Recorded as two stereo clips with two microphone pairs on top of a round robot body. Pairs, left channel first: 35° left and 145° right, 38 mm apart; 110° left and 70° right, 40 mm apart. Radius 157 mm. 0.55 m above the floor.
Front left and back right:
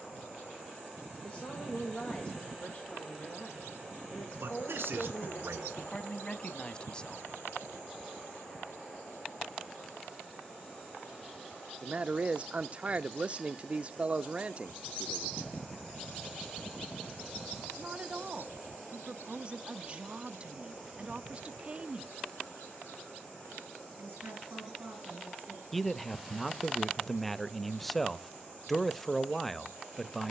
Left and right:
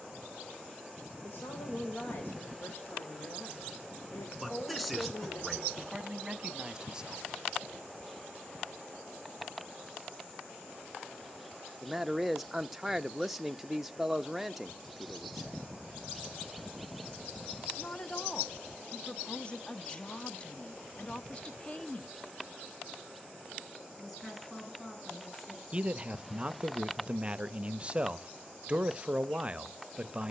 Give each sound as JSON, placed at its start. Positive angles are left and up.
{"t": 1.2, "sound": "a woman speaking", "azimuth_deg": 90, "distance_m": 2.5}
{"t": 4.4, "sound": "a man speaking", "azimuth_deg": -160, "distance_m": 2.5}
{"t": 5.8, "sound": "a man speaking", "azimuth_deg": -10, "distance_m": 1.5}
{"t": 11.8, "sound": "a man speaking", "azimuth_deg": -120, "distance_m": 0.6}
{"t": 17.8, "sound": "a woman speaking", "azimuth_deg": 165, "distance_m": 0.8}
{"t": 24.0, "sound": "a woman speaking", "azimuth_deg": -170, "distance_m": 6.0}
{"t": 25.7, "sound": "a man speaking", "azimuth_deg": -40, "distance_m": 0.8}